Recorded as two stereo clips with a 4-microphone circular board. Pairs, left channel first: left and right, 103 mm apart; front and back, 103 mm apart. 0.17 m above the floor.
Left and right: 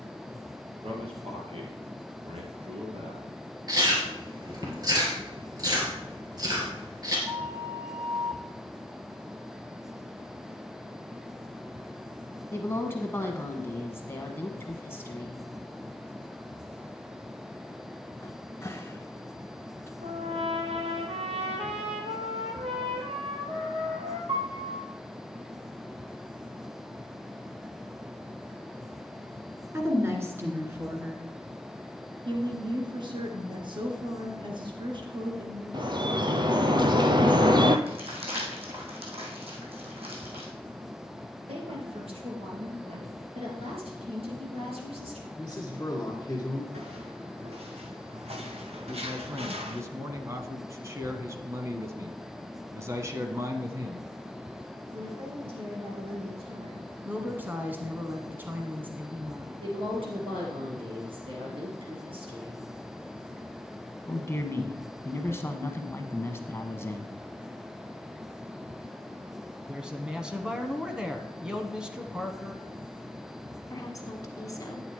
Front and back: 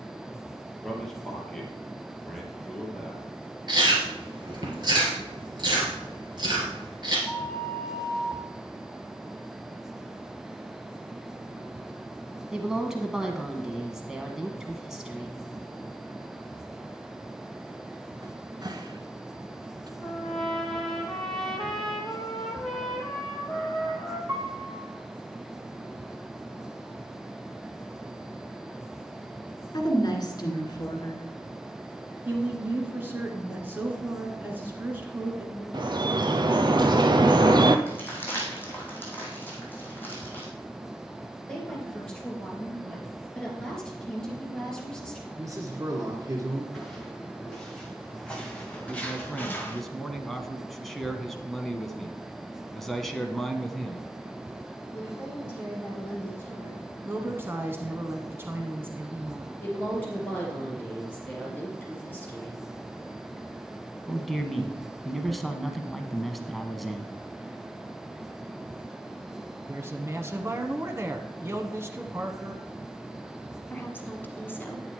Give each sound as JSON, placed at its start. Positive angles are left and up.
{"t": 0.8, "sound": "a man speaking", "azimuth_deg": -85, "distance_m": 4.0}
{"t": 3.7, "sound": "chewing", "azimuth_deg": -140, "distance_m": 3.5}
{"t": 7.3, "sound": "a flute", "azimuth_deg": -60, "distance_m": 1.2}
{"t": 12.5, "sound": "a woman speaking", "azimuth_deg": 100, "distance_m": 1.2}
{"t": 18.2, "sound": "a cupboard door", "azimuth_deg": 145, "distance_m": 1.0}
{"t": 20.0, "sound": "a trumpet", "azimuth_deg": -85, "distance_m": 1.6}
{"t": 24.3, "sound": "a piano", "azimuth_deg": -120, "distance_m": 4.0}
{"t": 29.7, "sound": "a woman speaking", "azimuth_deg": -35, "distance_m": 2.0}
{"t": 32.2, "sound": "a woman speaking", "azimuth_deg": -115, "distance_m": 2.0}
{"t": 35.7, "sound": "dripping", "azimuth_deg": -135, "distance_m": 0.8}
{"t": 37.9, "sound": "crumpling", "azimuth_deg": -70, "distance_m": 3.5}
{"t": 41.5, "sound": "a woman speaking", "azimuth_deg": -80, "distance_m": 3.5}
{"t": 45.4, "sound": "a man speaking", "azimuth_deg": 140, "distance_m": 1.8}
{"t": 46.7, "sound": "footsteps", "azimuth_deg": -85, "distance_m": 4.0}
{"t": 48.9, "sound": "a man speaking", "azimuth_deg": -85, "distance_m": 1.1}
{"t": 54.9, "sound": "a woman speaking", "azimuth_deg": -65, "distance_m": 5.5}
{"t": 57.0, "sound": "a woman speaking", "azimuth_deg": -140, "distance_m": 1.1}
{"t": 59.6, "sound": "a woman speaking", "azimuth_deg": -70, "distance_m": 4.0}
{"t": 64.1, "sound": "a man speaking", "azimuth_deg": 90, "distance_m": 1.0}
{"t": 69.7, "sound": "a man speaking", "azimuth_deg": -160, "distance_m": 1.1}
{"t": 73.7, "sound": "a woman speaking", "azimuth_deg": 60, "distance_m": 1.4}